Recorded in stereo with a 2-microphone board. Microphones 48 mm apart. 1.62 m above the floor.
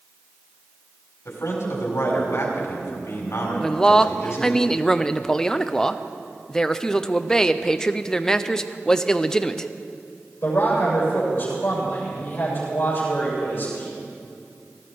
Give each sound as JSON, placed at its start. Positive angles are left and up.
{"t": 1.2, "sound": "a man speaking", "side_deg": 80, "distance_m": 4.5}
{"t": 3.6, "sound": "a man speaking", "side_deg": 15, "distance_m": 0.6}
{"t": 10.4, "sound": "a man speaking", "side_deg": 50, "distance_m": 7.0}